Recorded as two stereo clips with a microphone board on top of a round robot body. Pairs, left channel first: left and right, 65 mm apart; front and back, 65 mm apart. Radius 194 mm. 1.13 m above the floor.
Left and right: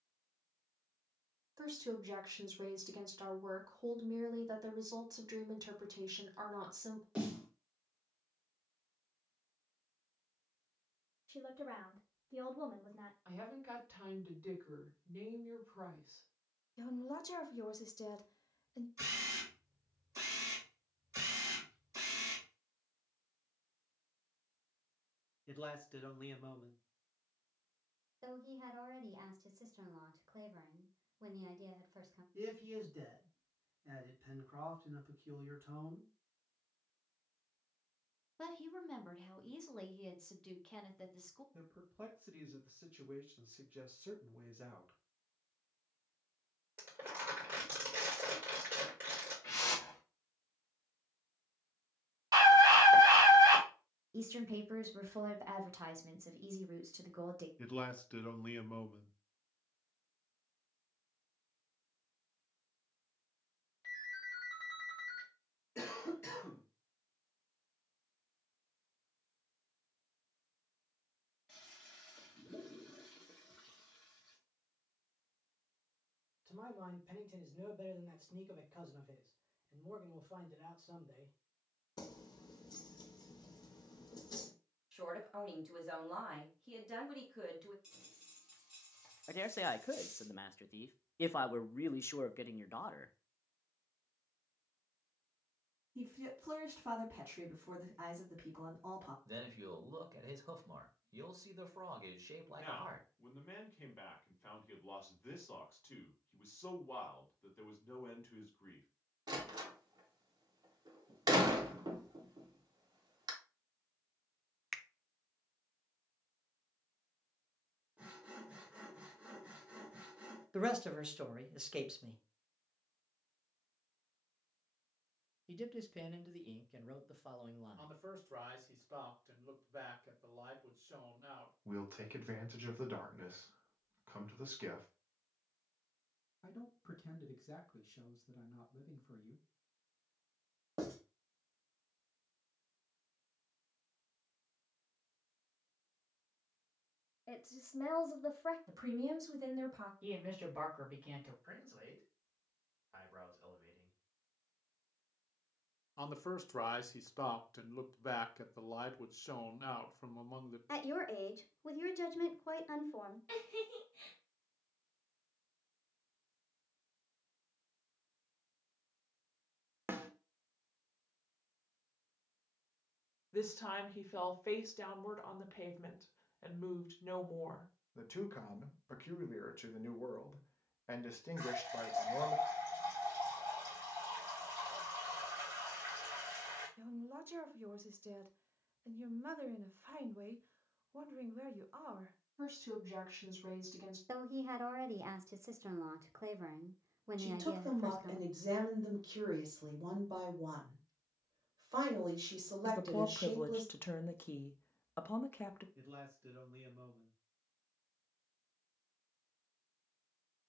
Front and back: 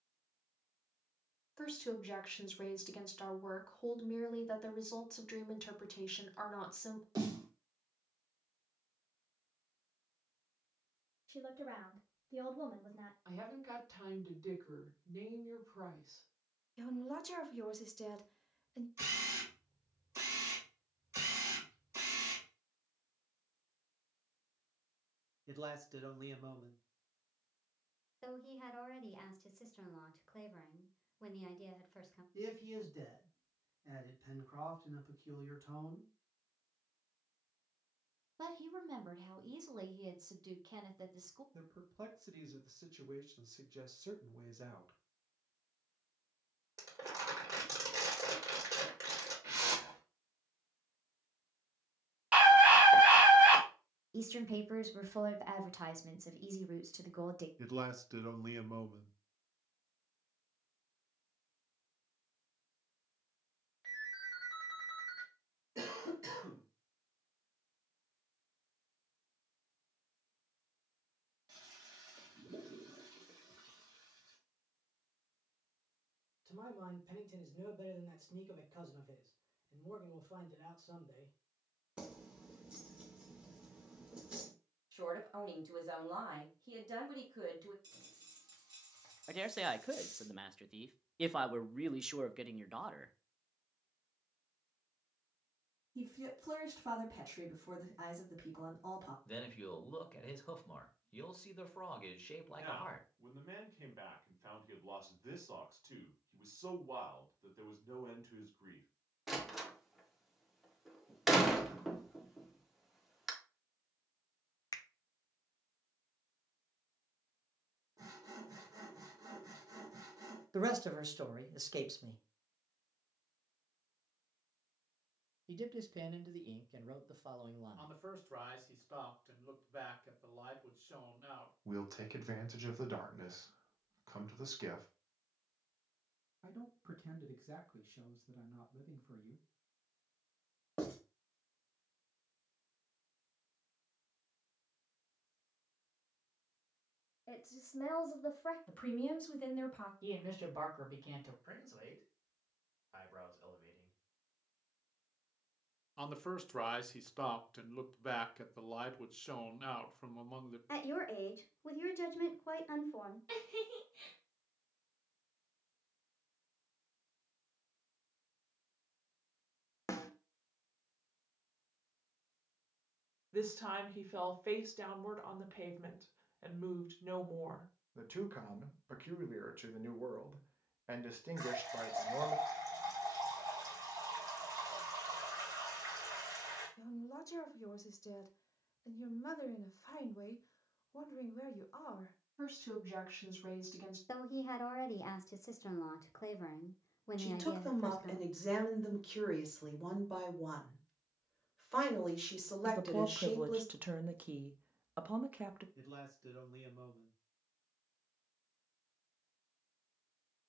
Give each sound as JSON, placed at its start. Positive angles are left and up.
{"t": 1.6, "sound": "a woman speaking", "azimuth_deg": -85, "distance_m": 1.6}
{"t": 7.2, "sound": "a snare drum", "azimuth_deg": -165, "distance_m": 1.2}
{"t": 11.3, "sound": "a woman speaking", "azimuth_deg": -140, "distance_m": 2.0}
{"t": 13.2, "sound": "a woman speaking", "azimuth_deg": -150, "distance_m": 2.0}
{"t": 16.8, "sound": "a woman speaking", "azimuth_deg": 85, "distance_m": 0.8}
{"t": 19.0, "sound": "a camera shutter", "azimuth_deg": -135, "distance_m": 1.9}
{"t": 25.5, "sound": "a man speaking", "azimuth_deg": 155, "distance_m": 0.9}
{"t": 28.2, "sound": "a woman speaking", "azimuth_deg": -85, "distance_m": 1.2}
{"t": 32.3, "sound": "a man speaking", "azimuth_deg": -145, "distance_m": 2.5}
{"t": 38.4, "sound": "a woman speaking", "azimuth_deg": 170, "distance_m": 0.8}
{"t": 41.5, "sound": "a man speaking", "azimuth_deg": -160, "distance_m": 0.9}
{"t": 46.8, "sound": "crumpling", "azimuth_deg": -150, "distance_m": 2.5}
{"t": 49.4, "sound": "a whoosh", "azimuth_deg": 135, "distance_m": 1.0}
{"t": 52.3, "sound": "a scream", "azimuth_deg": -110, "distance_m": 1.6}
{"t": 54.1, "sound": "a woman speaking", "azimuth_deg": -135, "distance_m": 0.6}
{"t": 57.6, "sound": "a man speaking", "azimuth_deg": 155, "distance_m": 0.6}
{"t": 63.8, "sound": "a ringtone", "azimuth_deg": 90, "distance_m": 0.8}
{"t": 65.8, "sound": "a cough", "azimuth_deg": 145, "distance_m": 1.6}
{"t": 71.5, "sound": "a toilet flushing", "azimuth_deg": 170, "distance_m": 0.6}
{"t": 76.5, "sound": "a man speaking", "azimuth_deg": -160, "distance_m": 1.9}
{"t": 82.0, "sound": "keys jangling", "azimuth_deg": 105, "distance_m": 0.6}
{"t": 84.9, "sound": "a woman speaking", "azimuth_deg": -175, "distance_m": 1.6}
{"t": 87.8, "sound": "a dropped coin", "azimuth_deg": -170, "distance_m": 1.1}
{"t": 89.3, "sound": "a man speaking", "azimuth_deg": 100, "distance_m": 0.5}
{"t": 96.0, "sound": "a woman speaking", "azimuth_deg": -150, "distance_m": 2.5}
{"t": 99.2, "sound": "a man speaking", "azimuth_deg": -75, "distance_m": 1.0}
{"t": 102.6, "sound": "a man speaking", "azimuth_deg": 145, "distance_m": 1.7}
{"t": 109.3, "sound": "a door slam", "azimuth_deg": -95, "distance_m": 0.8}
{"t": 114.7, "sound": "a finger snap", "azimuth_deg": 0, "distance_m": 0.5}
{"t": 118.0, "sound": "sawing", "azimuth_deg": -160, "distance_m": 1.2}
{"t": 120.5, "sound": "a man speaking", "azimuth_deg": -170, "distance_m": 0.8}
{"t": 125.5, "sound": "a man speaking", "azimuth_deg": 180, "distance_m": 0.6}
{"t": 127.8, "sound": "a man speaking", "azimuth_deg": -130, "distance_m": 1.8}
{"t": 131.7, "sound": "a man speaking", "azimuth_deg": -155, "distance_m": 1.1}
{"t": 136.4, "sound": "a man speaking", "azimuth_deg": 125, "distance_m": 1.2}
{"t": 140.8, "sound": "writing", "azimuth_deg": -75, "distance_m": 1.0}
{"t": 147.3, "sound": "a woman speaking", "azimuth_deg": 40, "distance_m": 0.6}
{"t": 148.7, "sound": "a woman speaking", "azimuth_deg": -70, "distance_m": 1.3}
{"t": 150.0, "sound": "a man speaking", "azimuth_deg": -160, "distance_m": 1.9}
{"t": 151.4, "sound": "a man speaking", "azimuth_deg": -145, "distance_m": 2.5}
{"t": 156.0, "sound": "a man speaking", "azimuth_deg": 80, "distance_m": 0.7}
{"t": 160.7, "sound": "a woman speaking", "azimuth_deg": 45, "distance_m": 0.8}
{"t": 163.3, "sound": "a giggle", "azimuth_deg": 150, "distance_m": 1.5}
{"t": 169.9, "sound": "a snare drum", "azimuth_deg": -35, "distance_m": 0.6}
{"t": 173.3, "sound": "a woman speaking", "azimuth_deg": 130, "distance_m": 1.0}
{"t": 177.9, "sound": "a man speaking", "azimuth_deg": 130, "distance_m": 1.0}
{"t": 181.4, "sound": "a running tap", "azimuth_deg": -150, "distance_m": 2.5}
{"t": 186.8, "sound": "a woman speaking", "azimuth_deg": -35, "distance_m": 0.7}
{"t": 192.4, "sound": "a woman speaking", "azimuth_deg": -135, "distance_m": 2.0}
{"t": 194.1, "sound": "a woman speaking", "azimuth_deg": -45, "distance_m": 0.5}
{"t": 197.2, "sound": "a woman speaking", "azimuth_deg": -95, "distance_m": 1.6}
{"t": 202.7, "sound": "a woman speaking", "azimuth_deg": 130, "distance_m": 0.6}
{"t": 205.8, "sound": "a man speaking", "azimuth_deg": -145, "distance_m": 1.2}